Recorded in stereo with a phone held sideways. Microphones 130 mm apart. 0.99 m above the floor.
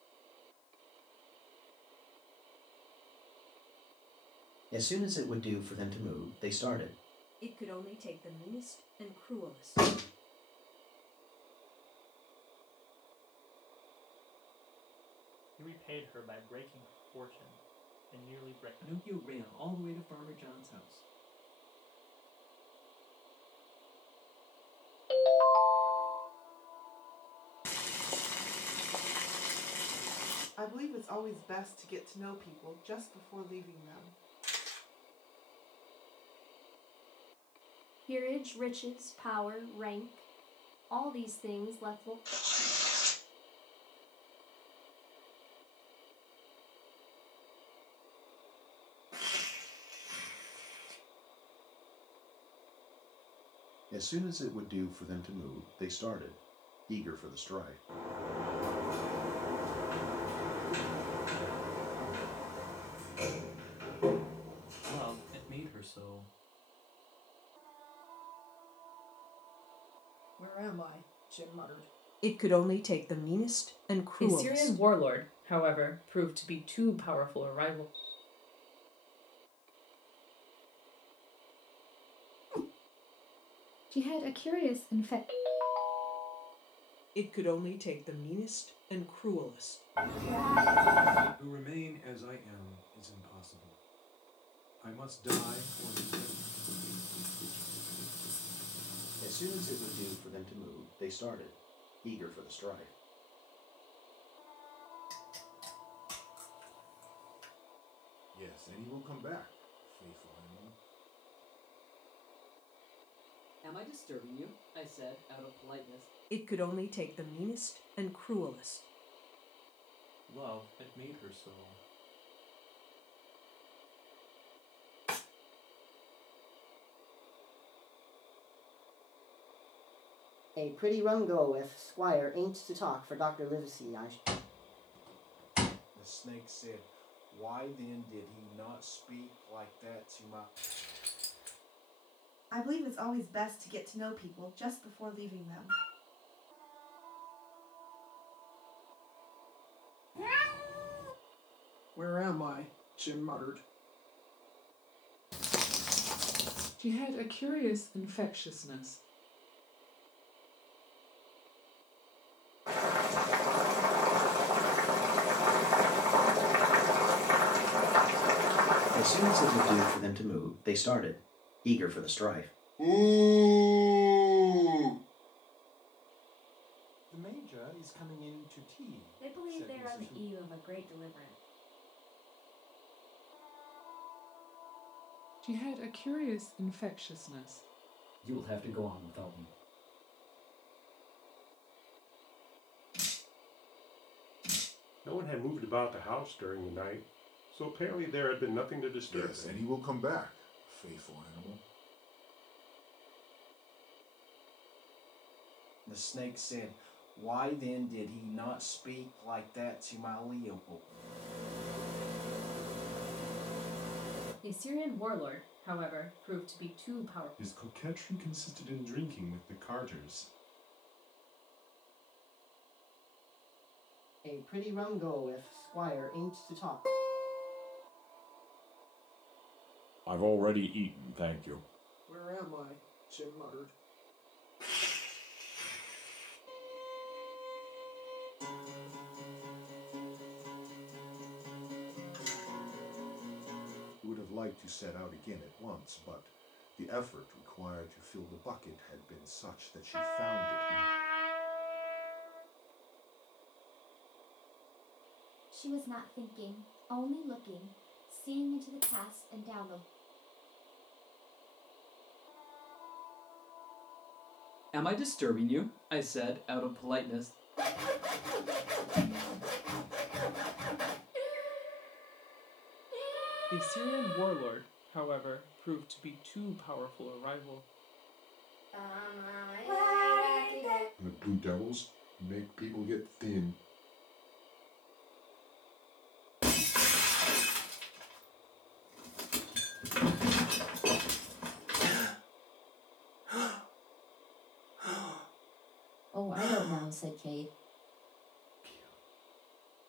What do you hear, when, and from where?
4.7 s a man speaking: 35° right (ahead or behind), 1.2 m
7.4 s a woman speaking: 5° right (ahead or behind), 1.0 m
9.8 s a crack: 30° left (ahead or behind), 1.0 m
15.6 s a man speaking: 20° right (ahead or behind), 1.9 m
18.8 s a man speaking: centre (ahead or behind), 1.8 m
25.1 s a ringtone: 35° left (ahead or behind), 0.7 m
27.6 s boiling: 15° left (ahead or behind), 0.5 m
30.6 s a woman speaking: 15° left (ahead or behind), 2 m
34.4 s a camera shutter: 25° right (ahead or behind), 1.3 m
38.1 s a woman speaking: 5° right (ahead or behind), 1.1 m
42.2 s tearing paper: 30° left (ahead or behind), 1.5 m
49.1 s laughter: 30° right (ahead or behind), 0.5 m
53.9 s a man speaking: 30° right (ahead or behind), 0.7 m
57.9 s a sliding door: 25° right (ahead or behind), 0.9 m
64.8 s a man speaking: 20° right (ahead or behind), 1.8 m
70.4 s a woman speaking: 70° left (ahead or behind), 0.9 m
72.2 s a woman speaking: 30° left (ahead or behind), 0.6 m
74.2 s a woman speaking: 70° left (ahead or behind), 0.8 m
77.9 s a camera shutter: 25° left (ahead or behind), 0.8 m
82.5 s a cat meowing: 35° right (ahead or behind), 1.3 m
83.9 s a woman speaking: 10° left (ahead or behind), 0.6 m
85.3 s a ringtone: 15° right (ahead or behind), 1.0 m
87.2 s a woman speaking: 55° left (ahead or behind), 0.8 m
90.0 s tapping: 25° right (ahead or behind), 1.4 m
91.4 s a man speaking: 5° left (ahead or behind), 1.6 m
95.3 s a running tap: 20° left (ahead or behind), 1.2 m
99.2 s a man speaking: 25° left (ahead or behind), 1.2 m
105.1 s a pop: 30° left (ahead or behind), 1.4 m
108.3 s a man speaking: 45° right (ahead or behind), 0.8 m
113.6 s a man speaking: 25° right (ahead or behind), 1.7 m
116.3 s a woman speaking: 15° left (ahead or behind), 0.6 m
120.3 s a man speaking: 30° right (ahead or behind), 1.5 m
125.1 s a drawer: 15° left (ahead or behind), 1.6 m
130.6 s a man speaking: 25° right (ahead or behind), 0.9 m
134.3 s an alarm clock: 5° right (ahead or behind), 1.8 m
135.9 s a man speaking: 20° right (ahead or behind), 1.5 m
140.6 s keys jangling: 15° left (ahead or behind), 1.9 m
142.5 s a woman speaking: 25° right (ahead or behind), 2 m
145.7 s a flute: 15° right (ahead or behind), 0.8 m
150.2 s a cat meowing: 20° right (ahead or behind), 2 m
152.0 s a woman speaking: 10° right (ahead or behind), 1.4 m
155.3 s crumpling: centre (ahead or behind), 0.6 m
156.8 s a woman speaking: 20° left (ahead or behind), 1.0 m
162.7 s boiling: 30° right (ahead or behind), 1.3 m
168.9 s a man speaking: 10° left (ahead or behind), 1.2 m
172.8 s a shout: 10° left (ahead or behind), 1.3 m
177.1 s a man speaking: 20° right (ahead or behind), 1.9 m
179.2 s a woman speaking: 15° right (ahead or behind), 2 m
185.4 s a woman speaking: centre (ahead or behind), 0.6 m
188.2 s a man speaking: 30° right (ahead or behind), 2.0 m
192.9 s dripping: 25° right (ahead or behind), 1.8 m
195.1 s a man speaking: 30° left (ahead or behind), 0.8 m
199.1 s a man speaking: 35° right (ahead or behind), 1.0 m
205.9 s a man speaking: 20° left (ahead or behind), 1.3 m
210.9 s a rattle: 45° right (ahead or behind), 1.0 m
214.4 s a woman speaking: 30° right (ahead or behind), 1.9 m
217.4 s a man speaking: 10° right (ahead or behind), 1.9 m
224.2 s a man speaking: 10° left (ahead or behind), 1.9 m
226.8 s a guitar: centre (ahead or behind), 1.3 m
230.1 s a man speaking: 45° right (ahead or behind), 0.5 m
232.1 s a woman speaking: 25° right (ahead or behind), 1.5 m
234.6 s laughter: 30° left (ahead or behind), 1.0 m
236.5 s a violin: 20° right (ahead or behind), 2 m
238.4 s a guitar: 40° right (ahead or behind), 1.4 m
244.0 s a man speaking: 20° left (ahead or behind), 0.7 m
249.9 s a trumpet: 20° right (ahead or behind), 1.1 m
255.5 s a woman speaking: 35° right (ahead or behind), 1.2 m
258.8 s a dropped coin: 40° right (ahead or behind), 0.6 m
264.7 s a man speaking: 5° right (ahead or behind), 1.0 m
267.6 s scissors: 5° right (ahead or behind), 1.4 m
271.1 s singing: 25° left (ahead or behind), 1.4 m
273.5 s a woman speaking: 55° left (ahead or behind), 0.5 m
278.7 s singing: 65° left (ahead or behind), 0.9 m
281.0 s a man speaking: 15° right (ahead or behind), 1.6 m
286.4 s breaking glass: 10° right (ahead or behind), 1.3 m
291.8 s a gasp: 35° right (ahead or behind), 1.0 m
296.1 s a woman speaking: 5° right (ahead or behind), 1.9 m
298.6 s whispering: 15° right (ahead or behind), 1.2 m